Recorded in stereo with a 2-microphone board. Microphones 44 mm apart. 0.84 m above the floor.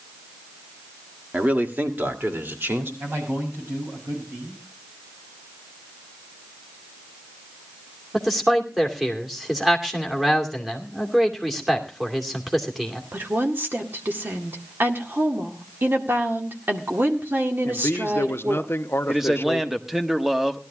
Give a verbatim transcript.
I really think, Doctor, there's a chance. Am I going to do a good deed? But despite their fears, his action aroused in them a great respect for his simplicity. And but one step to descend, and Homo in a bound, and Gwynplaine in, in a stride. There was nothing artificial. It is a land of tender love.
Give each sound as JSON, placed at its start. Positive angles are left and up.
{"t": 1.3, "sound": "a man speaking", "side_deg": -40, "distance_m": 1.5}
{"t": 3.0, "sound": "a man speaking", "side_deg": -55, "distance_m": 6.5}
{"t": 8.1, "sound": "a man speaking", "side_deg": -5, "distance_m": 2.5}
{"t": 13.1, "sound": "a woman speaking", "side_deg": -50, "distance_m": 1.9}
{"t": 17.6, "sound": "a man speaking", "side_deg": 60, "distance_m": 0.9}
{"t": 19.1, "sound": "a man speaking", "side_deg": -5, "distance_m": 1.1}